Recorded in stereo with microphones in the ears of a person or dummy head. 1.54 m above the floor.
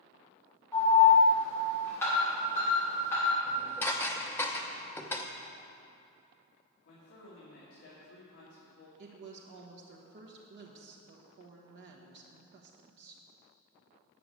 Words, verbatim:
It was almost their first glimpse of foreign manners and customs.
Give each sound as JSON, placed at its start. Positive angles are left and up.
{"t": 0.7, "sound": "an alarm", "side_deg": 15, "distance_m": 4.0}
{"t": 3.4, "sound": "dishes clattering", "side_deg": 10, "distance_m": 0.7}
{"t": 6.8, "sound": "a man speaking", "side_deg": 60, "distance_m": 2.0}
{"t": 9.0, "sound": "a woman speaking", "side_deg": -65, "distance_m": 1.2}